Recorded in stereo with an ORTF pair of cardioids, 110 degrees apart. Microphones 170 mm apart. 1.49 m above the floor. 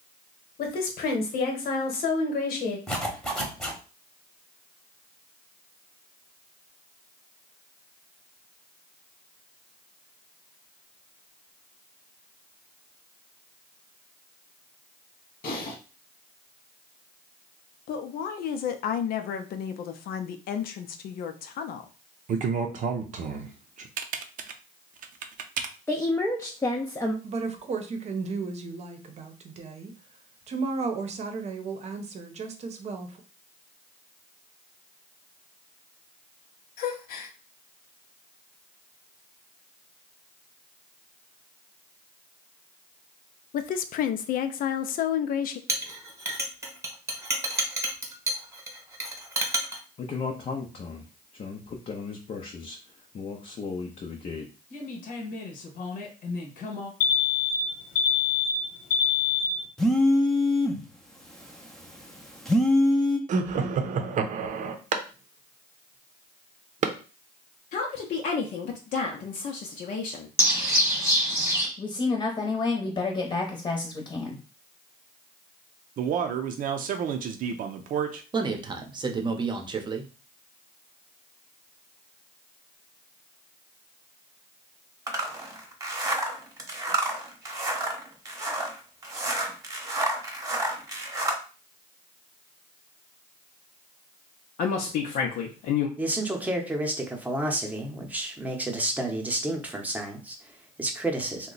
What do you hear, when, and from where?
0.6 s a woman speaking: 70° left, 1.2 m
2.9 s a zipper: 5° left, 1.1 m
15.4 s typing on a keyboard: 70° left, 1.4 m
17.9 s a woman speaking: 70° left, 0.6 m
22.3 s a man speaking: 50° right, 0.6 m
24.0 s typing on a keyboard: 55° right, 0.5 m
25.9 s a woman speaking: 15° left, 0.6 m
27.2 s a woman speaking: 45° right, 0.8 m
36.8 s a gasp: 65° left, 0.6 m
43.5 s a woman speaking: 60° left, 0.5 m
45.7 s a clink: 20° right, 1.2 m
50.0 s a man speaking: 40° left, 0.6 m
54.7 s a woman speaking: 60° left, 1.3 m
57.0 s an alarm: 60° left, 1.2 m
59.8 s a phone buzzing: 5° left, 0.6 m
63.3 s laughter: 50° right, 0.7 m
64.9 s a clap: 50° right, 0.7 m
67.7 s a woman speaking: 55° left, 0.7 m
70.4 s a bird: 15° right, 1.3 m
71.8 s a woman speaking: 30° left, 1.0 m
76.0 s a man speaking: 55° right, 0.5 m
78.3 s a man speaking: 30° right, 0.8 m
85.1 s a zipper: 20° right, 1.0 m
94.6 s a man speaking: 70° left, 0.7 m
96.0 s a man speaking: 10° right, 0.9 m